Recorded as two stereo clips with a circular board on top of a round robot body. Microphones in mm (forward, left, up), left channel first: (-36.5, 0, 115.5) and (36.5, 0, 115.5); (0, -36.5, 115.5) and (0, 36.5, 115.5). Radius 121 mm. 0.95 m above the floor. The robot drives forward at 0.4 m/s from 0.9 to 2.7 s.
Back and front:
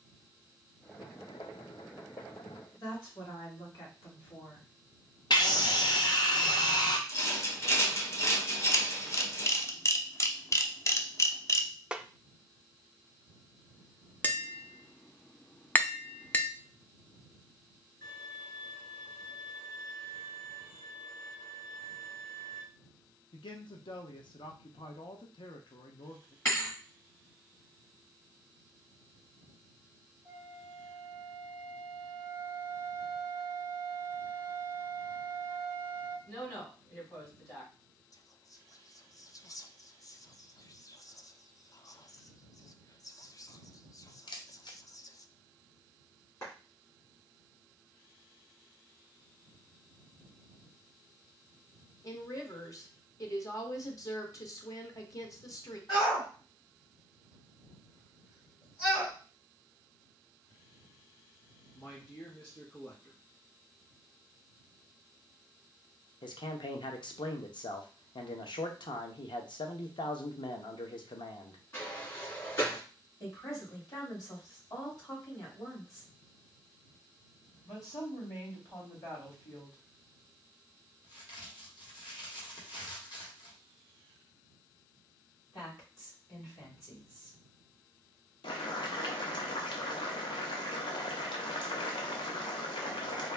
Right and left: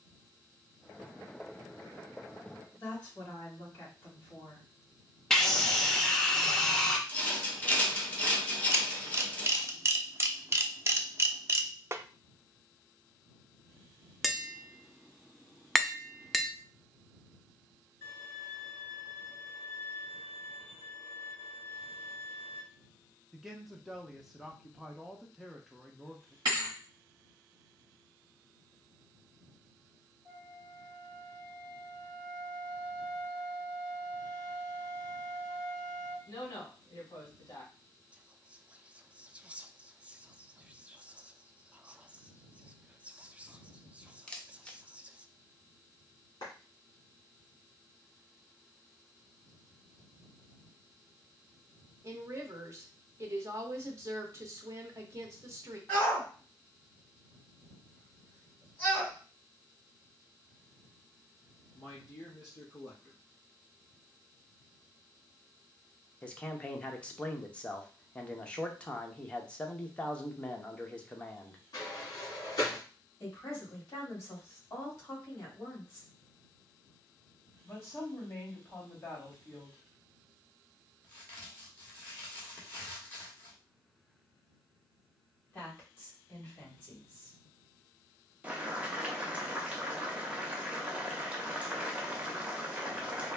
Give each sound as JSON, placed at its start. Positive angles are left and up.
{"t": 2.8, "sound": "a woman speaking", "azimuth_deg": -155, "distance_m": 3.0}
{"t": 5.3, "sound": "a scream", "azimuth_deg": -170, "distance_m": 1.1}
{"t": 7.1, "sound": "a rattle", "azimuth_deg": -150, "distance_m": 1.1}
{"t": 8.7, "sound": "a camera shutter", "azimuth_deg": 140, "distance_m": 0.7}
{"t": 11.9, "sound": "a snare drum", "azimuth_deg": 75, "distance_m": 0.5}
{"t": 14.2, "sound": "tapping", "azimuth_deg": 180, "distance_m": 0.7}
{"t": 18.0, "sound": "a violin", "azimuth_deg": -150, "distance_m": 2.0}
{"t": 23.3, "sound": "a man speaking", "azimuth_deg": 180, "distance_m": 0.5}
{"t": 26.4, "sound": "a thud", "azimuth_deg": 125, "distance_m": 1.2}
{"t": 30.2, "sound": "a flute", "azimuth_deg": 125, "distance_m": 0.8}
{"t": 36.3, "sound": "a woman speaking", "azimuth_deg": -130, "distance_m": 2.0}
{"t": 38.1, "sound": "whispering", "azimuth_deg": 160, "distance_m": 0.6}
{"t": 44.3, "sound": "a camera shutter", "azimuth_deg": -165, "distance_m": 0.8}
{"t": 46.4, "sound": "a clap", "azimuth_deg": -125, "distance_m": 2.0}
{"t": 52.0, "sound": "a woman speaking", "azimuth_deg": 140, "distance_m": 1.1}
{"t": 55.9, "sound": "a shout", "azimuth_deg": -155, "distance_m": 3.0}
{"t": 61.7, "sound": "a man speaking", "azimuth_deg": -115, "distance_m": 2.0}
{"t": 66.2, "sound": "a man speaking", "azimuth_deg": -165, "distance_m": 0.7}
{"t": 71.7, "sound": "a sliding door", "azimuth_deg": -125, "distance_m": 2.5}
{"t": 73.2, "sound": "a woman speaking", "azimuth_deg": -145, "distance_m": 2.5}
{"t": 77.6, "sound": "a woman speaking", "azimuth_deg": -145, "distance_m": 2.5}
{"t": 81.0, "sound": "a crack", "azimuth_deg": -160, "distance_m": 1.4}
{"t": 85.5, "sound": "a woman speaking", "azimuth_deg": -150, "distance_m": 2.5}
{"t": 88.4, "sound": "boiling", "azimuth_deg": 165, "distance_m": 0.6}